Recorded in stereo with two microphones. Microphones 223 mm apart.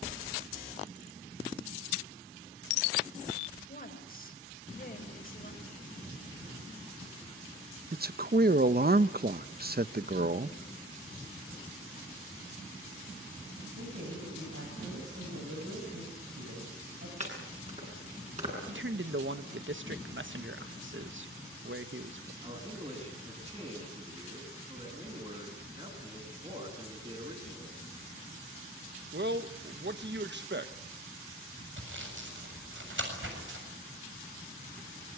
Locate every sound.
3.7 s a woman speaking: 40° left (ahead or behind), 5 m
7.9 s a man speaking: 45° right (ahead or behind), 0.7 m
13.8 s a man speaking: 70° right (ahead or behind), 6.5 m
17.2 s chopping: 30° right (ahead or behind), 9.5 m
18.7 s a man speaking: 60° right (ahead or behind), 1.2 m
22.4 s a man speaking: 30° right (ahead or behind), 9.5 m
29.1 s a man speaking: 50° right (ahead or behind), 1.1 m
31.8 s sawing: 60° right (ahead or behind), 7 m